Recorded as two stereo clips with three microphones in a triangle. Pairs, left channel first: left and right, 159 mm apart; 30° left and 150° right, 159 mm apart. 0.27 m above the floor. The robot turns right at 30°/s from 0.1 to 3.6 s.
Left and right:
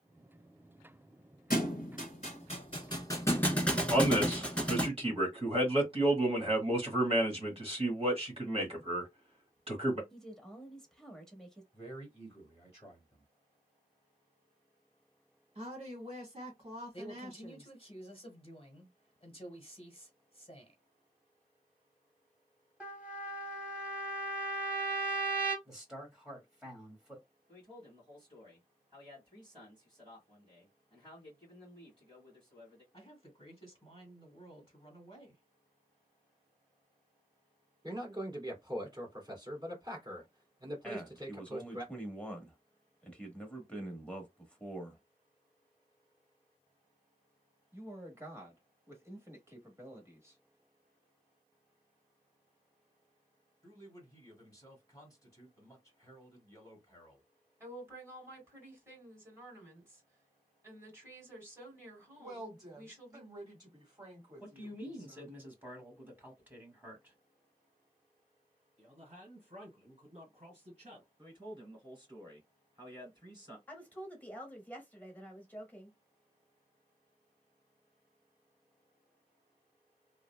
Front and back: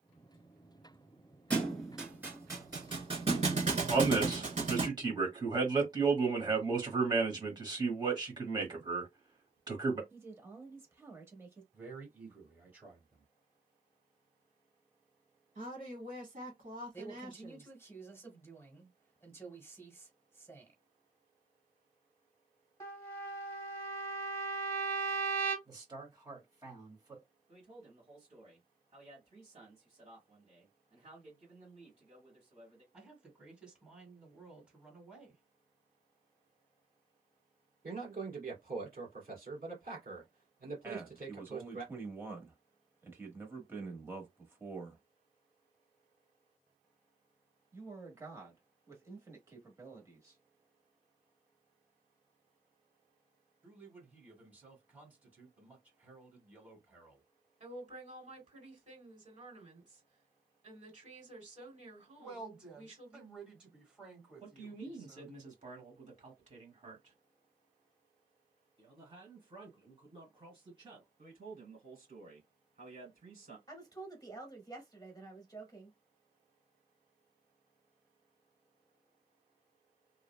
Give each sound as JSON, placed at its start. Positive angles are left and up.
{"t": 1.5, "sound": "a thud", "azimuth_deg": 110, "distance_m": 1.1}
{"t": 3.9, "sound": "a man speaking", "azimuth_deg": -105, "distance_m": 1.3}
{"t": 10.1, "sound": "a woman speaking", "azimuth_deg": 170, "distance_m": 0.9}
{"t": 11.7, "sound": "a man speaking", "azimuth_deg": 145, "distance_m": 1.2}
{"t": 15.6, "sound": "a woman speaking", "azimuth_deg": -135, "distance_m": 1.8}
{"t": 16.9, "sound": "a man speaking", "azimuth_deg": 90, "distance_m": 1.2}
{"t": 22.8, "sound": "a trumpet", "azimuth_deg": -15, "distance_m": 1.2}
{"t": 25.6, "sound": "a man speaking", "azimuth_deg": -175, "distance_m": 1.7}
{"t": 27.5, "sound": "a man speaking", "azimuth_deg": -140, "distance_m": 2.0}
{"t": 32.9, "sound": "a woman speaking", "azimuth_deg": 135, "distance_m": 1.4}
{"t": 37.8, "sound": "a man speaking", "azimuth_deg": -150, "distance_m": 2.0}
{"t": 40.8, "sound": "a man speaking", "azimuth_deg": 160, "distance_m": 0.9}
{"t": 47.7, "sound": "a man speaking", "azimuth_deg": -120, "distance_m": 0.9}
{"t": 53.6, "sound": "a man speaking", "azimuth_deg": 140, "distance_m": 1.5}
{"t": 57.6, "sound": "a woman speaking", "azimuth_deg": -160, "distance_m": 2.5}
{"t": 62.2, "sound": "a woman speaking", "azimuth_deg": -75, "distance_m": 1.2}
{"t": 64.4, "sound": "a man speaking", "azimuth_deg": -165, "distance_m": 1.4}
{"t": 68.8, "sound": "a man speaking", "azimuth_deg": -110, "distance_m": 1.6}
{"t": 71.2, "sound": "a man speaking", "azimuth_deg": -150, "distance_m": 2.0}
{"t": 73.7, "sound": "a woman speaking", "azimuth_deg": 25, "distance_m": 1.0}